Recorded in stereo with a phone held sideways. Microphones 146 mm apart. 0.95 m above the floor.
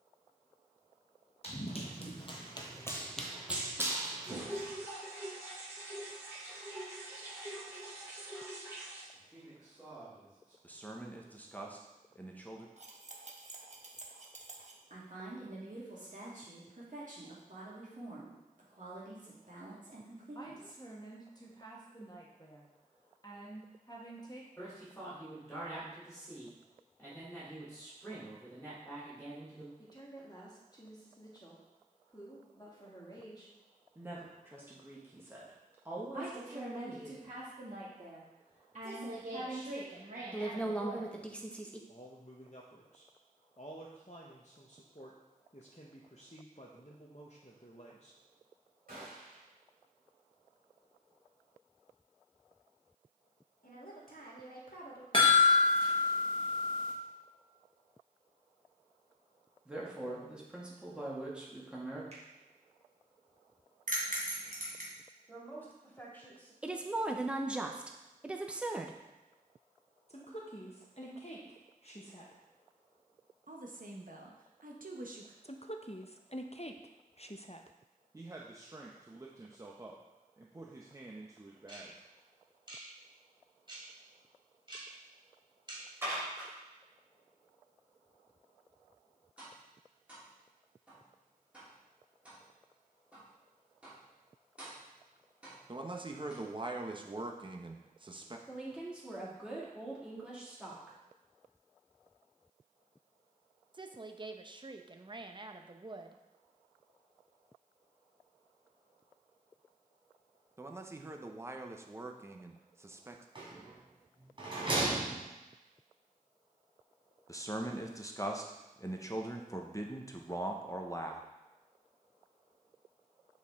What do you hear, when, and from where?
1.4 s running footsteps: 45° left (ahead or behind), 1.9 m; by 4.8 s 30° right (ahead or behind), 2 m
4.3 s dripping: 15° right (ahead or behind), 3.5 m
9.1 s a man speaking: 10° right (ahead or behind), 2.5 m
10.6 s a man speaking: 10° left (ahead or behind), 0.8 m
12.8 s cutlery clinking: 55° right (ahead or behind), 0.8 m
14.9 s a woman speaking: 60° right (ahead or behind), 2.5 m
20.4 s a woman speaking: 25° left (ahead or behind), 1.0 m
24.6 s a man speaking: 10° left (ahead or behind), 2.5 m
29.8 s a woman speaking: 30° left (ahead or behind), 1.6 m
34.0 s a woman speaking: 15° right (ahead or behind), 1.4 m
36.1 s a woman speaking: 50° right (ahead or behind), 2.0 m
38.8 s a woman speaking: 55° right (ahead or behind), 1.2 m
40.3 s a woman speaking: 10° left (ahead or behind), 1.0 m
41.9 s a man speaking: 50° left (ahead or behind), 0.7 m
48.9 s a gunshot: 75° right (ahead or behind), 2.5 m
53.6 s a woman speaking: 75° left (ahead or behind), 1.6 m
55.1 s a chime: 35° left (ahead or behind), 1.3 m
59.6 s a man speaking: 5° right (ahead or behind), 1.7 m
62.1 s a finger snap: 45° right (ahead or behind), 1.4 m
63.9 s a bell: 70° right (ahead or behind), 1.8 m
65.3 s a woman speaking: 15° left (ahead or behind), 1.9 m
66.6 s a woman speaking: 5° right (ahead or behind), 0.5 m
70.1 s a woman speaking: 45° left (ahead or behind), 0.9 m
73.5 s a woman speaking: 70° right (ahead or behind), 0.8 m
75.4 s a woman speaking: 45° left (ahead or behind), 0.5 m
78.1 s a man speaking: 20° right (ahead or behind), 0.6 m
81.7 s ticking: 35° right (ahead or behind), 2.0 m
86.0 s dishes clattering: 15° right (ahead or behind), 3 m
89.4 s tapping: 10° right (ahead or behind), 2.5 m
95.7 s a man speaking: 35° right (ahead or behind), 0.7 m
98.5 s a woman speaking: 5° right (ahead or behind), 1.9 m
103.7 s a woman speaking: 30° right (ahead or behind), 0.5 m
110.6 s a man speaking: 15° right (ahead or behind), 0.6 m
113.3 s a rattle: 35° right (ahead or behind), 2.5 m
117.3 s a man speaking: 20° left (ahead or behind), 0.7 m